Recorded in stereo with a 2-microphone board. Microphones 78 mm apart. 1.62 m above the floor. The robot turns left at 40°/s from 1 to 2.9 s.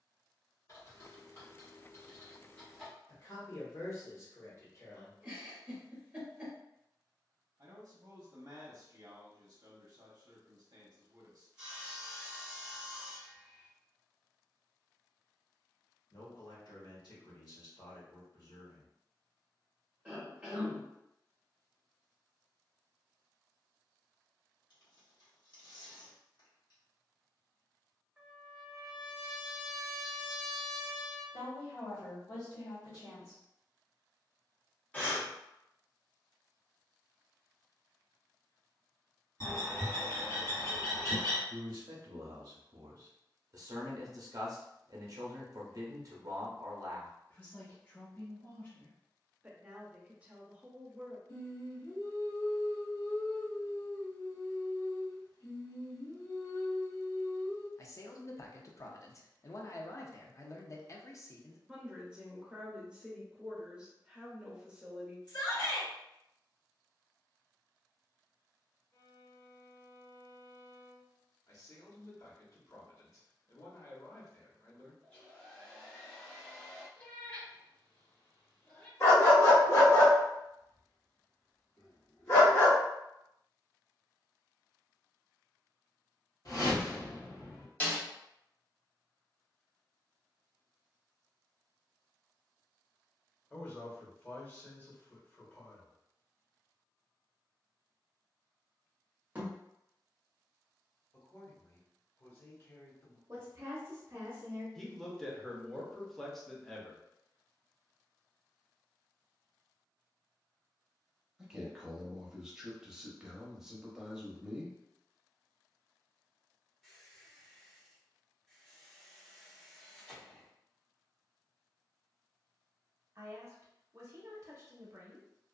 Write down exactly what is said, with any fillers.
A copy of verses, corrected Carolyn. I don't suppose the maddest geologist under such circumstances would have... No collector of antiquities has thought it worth preserving. Dolly, however, was to have the chance. To a respectable house, of course. The sermon is discussed, and the children forbidden to romp or laugh. It was like dropping water. But now they could tell the whole world. I sailed in the packet to Providence, and when I arrived there, I learned that every seat in... Hundreds in crowded city quarters have no facility. Sonic! I sailed in the packet to Providence, and when I arrived there, I learned... I was offered five cents a foot for pile. Accordingly, Jose carried the... What's past is past, and there... He looked at her more perplexed than ever. I can't call him off his trip to sit down and sympathize with me. I asked, was he not touched in the brain?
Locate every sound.
0.7 s a bird: 45° left (ahead or behind), 1.2 m; by 2.9 s 5° left (ahead or behind), 1.2 m
3.1 s a man speaking: 40° left (ahead or behind), 1.1 m
5.2 s a giggle: 20° right (ahead or behind), 1.0 m
7.6 s a man speaking: 50° right (ahead or behind), 0.8 m
11.6 s sawing: 10° right (ahead or behind), 1.1 m
16.1 s a man speaking: 65° left (ahead or behind), 1.1 m
20.1 s a cough: 15° right (ahead or behind), 1.0 m
24.7 s tearing paper: 70° left (ahead or behind), 1.1 m
28.2 s a trumpet: 10° right (ahead or behind), 1.1 m
31.3 s a woman speaking: 55° left (ahead or behind), 1.6 m
34.9 s breathing: 20° left (ahead or behind), 1.0 m
39.4 s a bird: 45° left (ahead or behind), 2.0 m
41.5 s a man speaking: 75° right (ahead or behind), 0.6 m
43.5 s a man speaking: 50° right (ahead or behind), 0.7 m
47.3 s a woman speaking: 25° left (ahead or behind), 1.0 m
49.4 s a woman speaking: 15° right (ahead or behind), 0.6 m
51.3 s singing: 25° left (ahead or behind), 1.0 m
57.8 s a man speaking: 40° left (ahead or behind), 0.5 m
61.7 s a woman speaking: 10° right (ahead or behind), 0.6 m
65.3 s a shout: 55° left (ahead or behind), 1.5 m
68.9 s a violin: 35° left (ahead or behind), 1.8 m
71.5 s a man speaking: 45° left (ahead or behind), 1.1 m
75.0 s a hair dryer: 25° left (ahead or behind), 0.9 m
77.0 s a cat meowing: 20° left (ahead or behind), 1.0 m
79.0 s a dog barking: 40° left (ahead or behind), 1.4 m
86.5 s a whoosh: 50° left (ahead or behind), 1.1 m
87.8 s a snare drum: 20° left (ahead or behind), 1.2 m
93.5 s a man speaking: 20° left (ahead or behind), 1.2 m
99.3 s a thud: 20° right (ahead or behind), 1.1 m
101.1 s a man speaking: 40° left (ahead or behind), 1.2 m
103.3 s a woman speaking: 35° right (ahead or behind), 0.8 m
104.8 s a man speaking: 5° left (ahead or behind), 0.7 m
111.4 s a man speaking: 5° right (ahead or behind), 0.7 m
116.8 s a squeak: 5° left (ahead or behind), 0.9 m
123.2 s a woman speaking: 40° right (ahead or behind), 0.9 m